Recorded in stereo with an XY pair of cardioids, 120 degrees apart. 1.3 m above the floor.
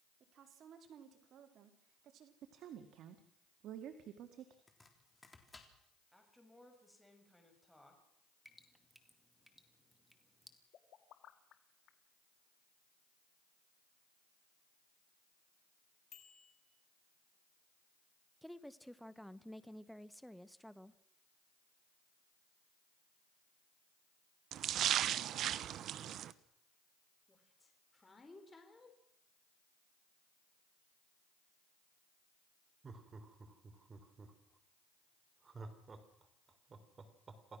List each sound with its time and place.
0.2 s a woman speaking: 50° right, 4 m; by 2.3 s 65° right, 3.5 m
2.4 s a woman speaking: 65° right, 1.9 m
4.7 s chopping: 15° left, 3.5 m
6.1 s a woman speaking: straight ahead, 6 m
8.4 s dripping: straight ahead, 2.5 m
10.7 s a pop: 60° left, 2 m
16.1 s a bicycle bell: 60° left, 4.5 m
18.4 s a woman speaking: straight ahead, 1.2 m
24.5 s a splash: 65° right, 0.9 m
27.3 s a woman speaking: 15° left, 4.5 m
32.8 s laughter: 30° right, 4 m